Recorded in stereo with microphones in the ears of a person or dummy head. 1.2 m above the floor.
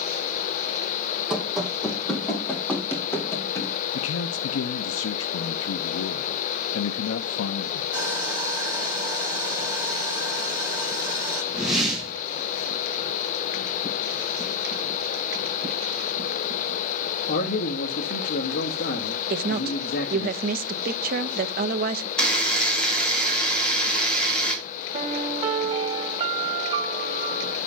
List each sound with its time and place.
1.3 s running footsteps: centre (ahead or behind), 2.5 m; by 3.7 s 20° left (ahead or behind), 4 m
3.9 s a man speaking: 85° left, 0.5 m
7.9 s sawing: 10° right (ahead or behind), 8 m
11.5 s a whoosh: 5° left (ahead or behind), 7 m
17.3 s a man speaking: 65° left (ahead or behind), 1.5 m
19.3 s a woman speaking: 50° right (ahead or behind), 0.9 m
22.2 s a buzzer: 10° left (ahead or behind), 4.5 m
24.9 s a piano: 35° right (ahead or behind), 0.7 m